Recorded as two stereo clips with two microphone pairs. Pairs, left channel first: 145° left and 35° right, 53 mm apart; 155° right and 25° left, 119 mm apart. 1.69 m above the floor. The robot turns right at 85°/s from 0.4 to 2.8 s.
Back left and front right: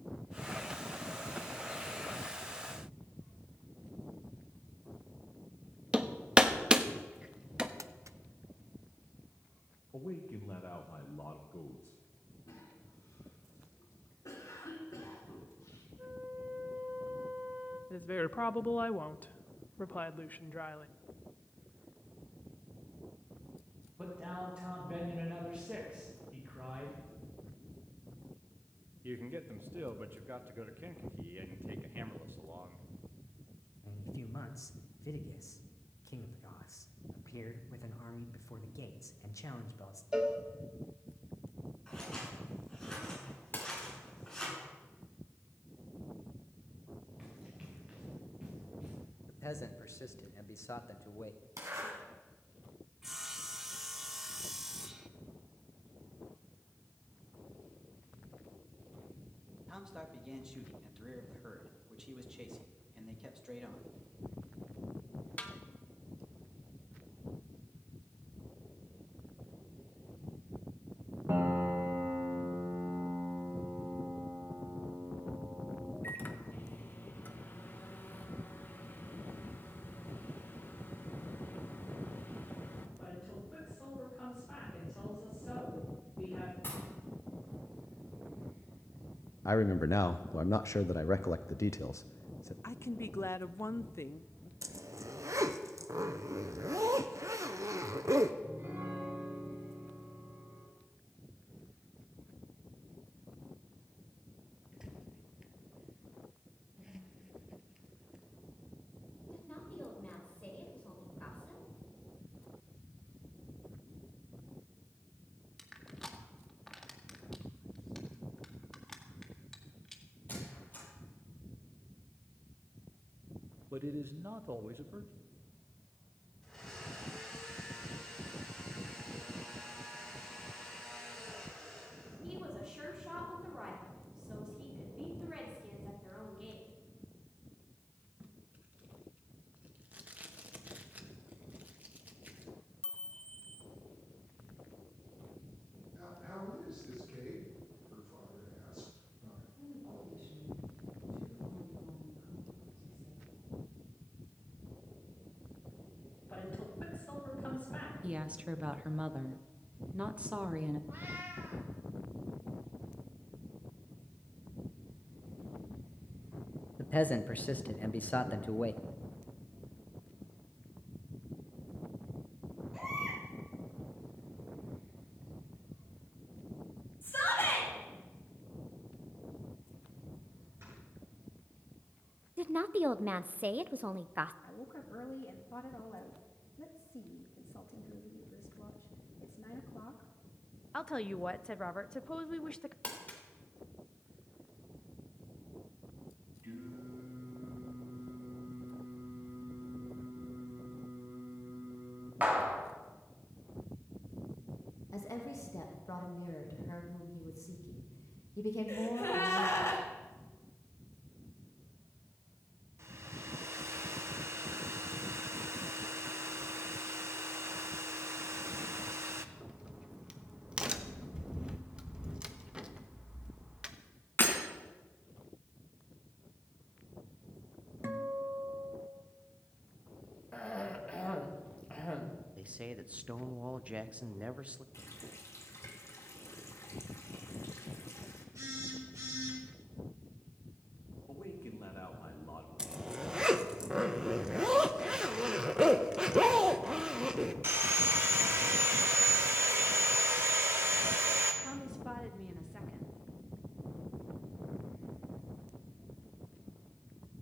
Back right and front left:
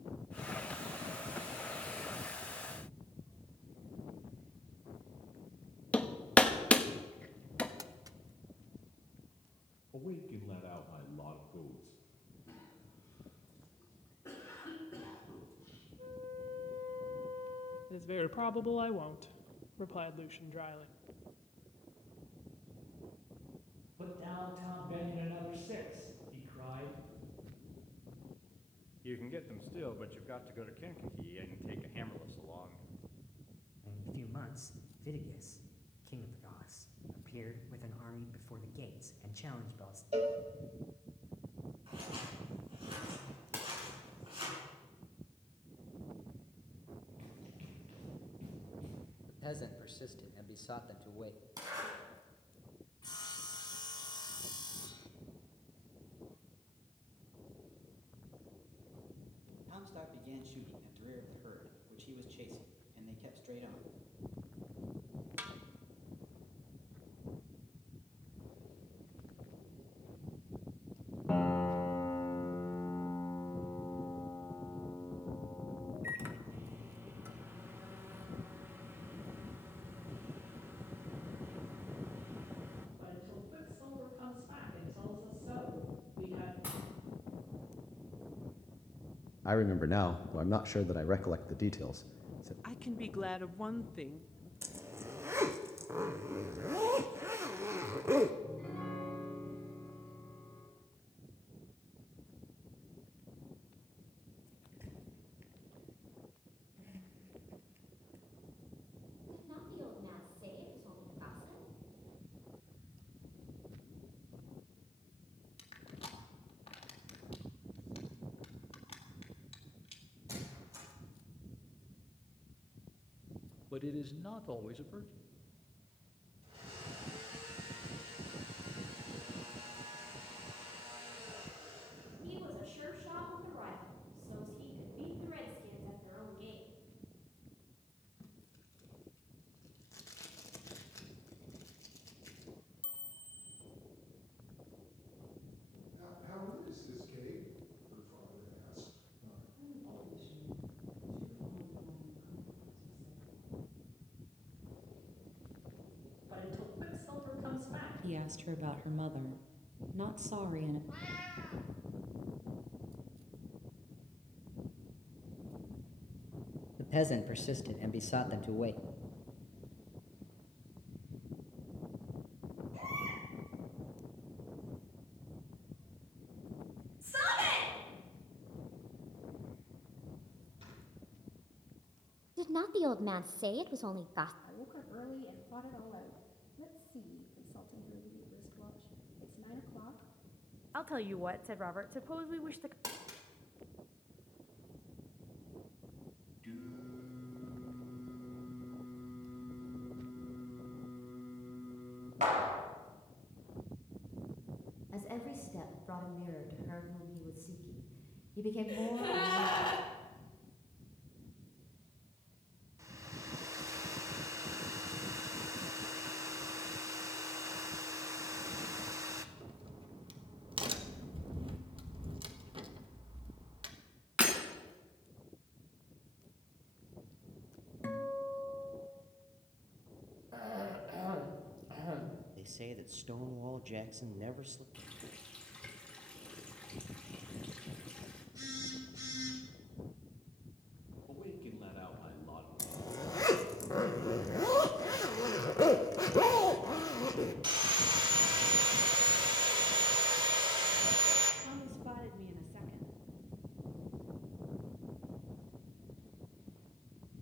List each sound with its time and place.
5.9 s hammering: 90° right, 1.1 m
7.8 s crumpling: 30° right, 0.6 m
9.9 s a man speaking: 175° right, 1.3 m
12.5 s a cough: 140° left, 4.5 m
16.0 s a flute: 20° left, 1.6 m
17.9 s a woman speaking: 165° right, 0.5 m
24.0 s a man speaking: 35° left, 3 m
29.0 s a man speaking: 80° right, 1.1 m
33.8 s a man speaking: 140° left, 1.3 m
40.1 s a cowbell: 35° left, 2.0 m
41.9 s scissors: 65° left, 8.5 m
43.5 s crumpling: 95° left, 5 m
47.2 s running footsteps: 35° left, 8 m; by 48.9 s 30° left, 7.5 m
49.3 s a man speaking: 160° left, 1.1 m
51.6 s a zipper: 30° right, 5 m
53.0 s sawing: 120° right, 1.1 m
59.7 s a man speaking: 45° left, 2.5 m
65.4 s a snare drum: 95° left, 1.3 m
71.3 s a piano: 70° right, 1.7 m
76.0 s a microwave: 100° left, 1.4 m
83.0 s a woman speaking: 60° left, 7.5 m
86.6 s a pop: 100° left, 7 m
89.5 s a man speaking: 145° left, 0.5 m
92.6 s a woman speaking: 125° left, 0.5 m
94.6 s a zipper: 40° right, 0.9 m
98.4 s a piano: 70° right, 5 m
104.7 s a squeak: 20° left, 1.7 m
109.3 s a woman speaking: 80° left, 6 m
115.6 s crushing: 135° right, 1.8 m
120.3 s a squeak: 90° left, 8.5 m
123.7 s a man speaking: 70° right, 0.7 m
126.4 s a blender: 65° left, 7.5 m
132.2 s a woman speaking: 40° left, 3.5 m
138.2 s tape being pulled: 90° right, 1.5 m
142.8 s a chime: 70° left, 1.3 m
145.9 s a man speaking: 40° left, 6.5 m
149.6 s a woman speaking: 10° left, 6 m
156.3 s a woman speaking: 85° left, 9 m
158.0 s a woman speaking: 30° left, 1.1 m
160.9 s a cat meowing: 75° right, 3 m
166.8 s a man speaking: 160° right, 0.6 m
172.7 s a baby crying: 45° left, 7 m
177.0 s a shout: 95° left, 9 m
180.6 s snoring: straight ahead, 8.5 m
182.4 s a woman speaking: straight ahead, 0.5 m
184.4 s a woman speaking: 165° left, 2 m
190.7 s a woman speaking: 95° left, 0.6 m
192.8 s crumpling: 85° left, 3.5 m
196.4 s singing: 65° right, 7 m
202.2 s a clap: 20° left, 3.5 m
204.9 s a woman speaking: 135° left, 2 m
208.7 s a gasp: 160° left, 3 m
212.8 s a hair dryer: 30° right, 0.9 m
219.3 s a crack: 30° left, 1.1 m
224.2 s breaking glass: 105° left, 3 m
227.8 s a guitar: 80° right, 1.2 m
230.3 s a cough: 80° left, 2.5 m
232.4 s a man speaking: 30° left, 0.7 m
234.7 s a running tap: 125° left, 2 m
238.3 s a phone buzzing: 35° right, 6 m
241.1 s a man speaking: 170° left, 2 m
242.6 s a zipper: 110° right, 0.9 m
247.4 s sawing: 10° right, 1.7 m
251.4 s a woman speaking: 45° left, 1.1 m